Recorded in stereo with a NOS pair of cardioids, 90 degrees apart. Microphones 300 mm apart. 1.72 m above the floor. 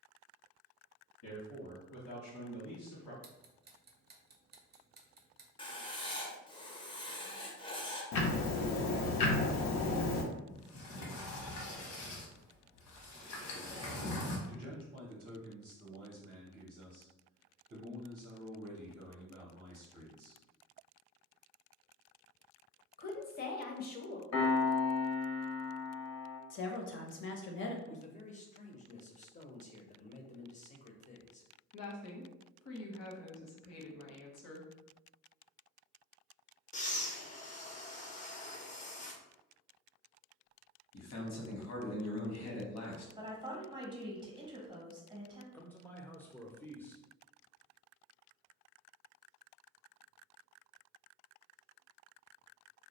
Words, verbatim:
Therefore, without showing the least surprise. To judge by the tokens the wise man gives us, the mourners are already going about my streets. Couldn't say, I'm sure. Several times Master met it. There's a very strangeness of stones here that will make them into sacred things. Nothing, for you have anticipated my answer. You found something harder than your own head at last. But I thought it my duty to interpose and attempt. Come to my house for a feast.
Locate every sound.
1.2 s a man speaking: 65° left, 0.9 m
3.2 s ticking: 35° right, 0.5 m
5.6 s writing: 15° left, 0.6 m
8.1 s ticking: 70° left, 0.6 m
10.5 s a sliding door: 65° left, 0.9 m
14.5 s a man speaking: 30° right, 0.6 m
23.0 s a woman speaking: 30° left, 0.6 m
24.3 s a piano: 60° left, 0.8 m
26.5 s a woman speaking: 40° left, 0.7 m
27.9 s a man speaking: 25° left, 0.6 m
31.7 s a woman speaking: 60° left, 0.8 m
36.7 s breathing: 25° left, 0.5 m
40.9 s a man speaking: 65° left, 0.9 m
43.2 s a woman speaking: 15° right, 0.8 m
45.5 s a man speaking: 5° left, 0.5 m